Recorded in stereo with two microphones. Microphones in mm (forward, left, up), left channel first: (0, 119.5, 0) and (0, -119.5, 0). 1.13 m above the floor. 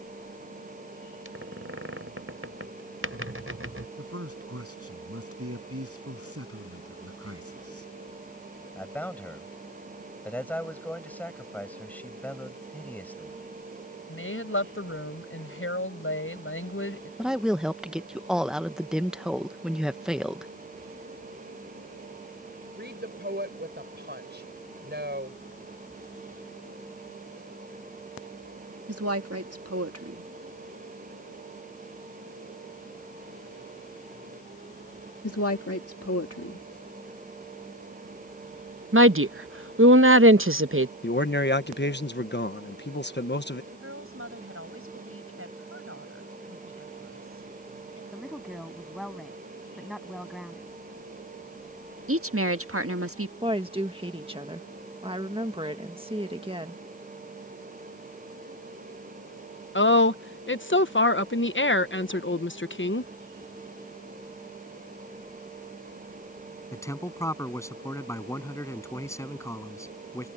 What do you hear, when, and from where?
1.2 s a squeak: 65° right (ahead or behind)
4.0 s a man speaking: 75° right (ahead or behind)
8.8 s a man speaking: 5° left (ahead or behind)
14.1 s a woman speaking: 60° left (ahead or behind)
17.2 s a woman speaking: 5° right (ahead or behind)
22.8 s a woman speaking: 45° right (ahead or behind)
28.9 s a woman speaking: 85° right
35.2 s a woman speaking: 80° left
38.9 s a woman speaking: 60° right (ahead or behind)
41.0 s a man speaking: 45° left (ahead or behind)
43.7 s a woman speaking: 65° right (ahead or behind)
48.1 s a woman speaking: centre (ahead or behind)
52.1 s a woman speaking: 65° right (ahead or behind)
53.4 s a woman speaking: 25° right (ahead or behind)
59.8 s a woman speaking: 55° left (ahead or behind)
66.7 s a man speaking: 10° left (ahead or behind)